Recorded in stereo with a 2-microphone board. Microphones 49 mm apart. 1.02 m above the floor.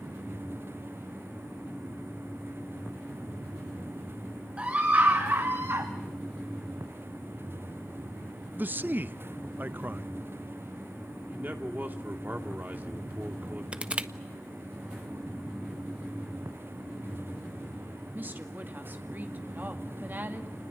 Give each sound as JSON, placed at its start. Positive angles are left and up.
{"t": 4.6, "sound": "a scream", "side_deg": -30, "distance_m": 1.5}
{"t": 8.6, "sound": "a man speaking", "side_deg": -40, "distance_m": 0.6}
{"t": 11.3, "sound": "a man speaking", "side_deg": -40, "distance_m": 2.5}
{"t": 13.7, "sound": "crushing", "side_deg": -25, "distance_m": 0.7}
{"t": 18.1, "sound": "a woman speaking", "side_deg": -45, "distance_m": 2.0}